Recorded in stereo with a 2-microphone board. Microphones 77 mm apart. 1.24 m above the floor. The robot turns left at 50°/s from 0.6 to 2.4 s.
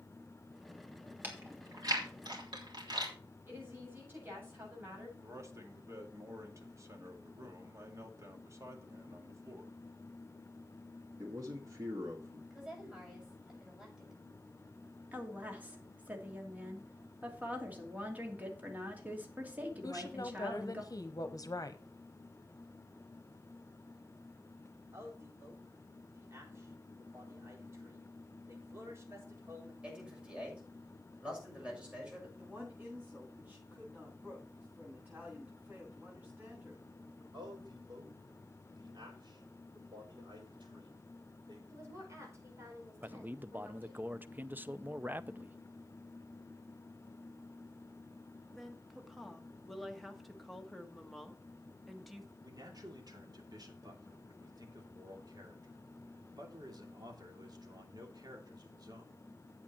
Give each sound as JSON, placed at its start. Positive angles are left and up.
{"t": 1.2, "sound": "chewing", "side_deg": -25, "distance_m": 3.5}
{"t": 3.5, "sound": "a woman speaking", "side_deg": -25, "distance_m": 7.5}
{"t": 5.2, "sound": "a man speaking", "side_deg": -40, "distance_m": 2.0}
{"t": 11.2, "sound": "a man speaking", "side_deg": -65, "distance_m": 1.6}
{"t": 12.5, "sound": "a woman speaking", "side_deg": -5, "distance_m": 7.0}
{"t": 15.1, "sound": "a woman speaking", "side_deg": -20, "distance_m": 2.5}
{"t": 19.8, "sound": "a woman speaking", "side_deg": 50, "distance_m": 0.8}
{"t": 24.9, "sound": "a man speaking", "side_deg": -35, "distance_m": 4.5}
{"t": 29.8, "sound": "a man speaking", "side_deg": -10, "distance_m": 6.5}
{"t": 32.4, "sound": "a woman speaking", "side_deg": -25, "distance_m": 8.0}
{"t": 37.3, "sound": "a man speaking", "side_deg": -80, "distance_m": 5.5}
{"t": 41.7, "sound": "a woman speaking", "side_deg": -40, "distance_m": 5.0}
{"t": 43.0, "sound": "a man speaking", "side_deg": -25, "distance_m": 0.5}
{"t": 48.5, "sound": "a woman speaking", "side_deg": 0, "distance_m": 1.4}
{"t": 52.4, "sound": "a man speaking", "side_deg": -60, "distance_m": 2.5}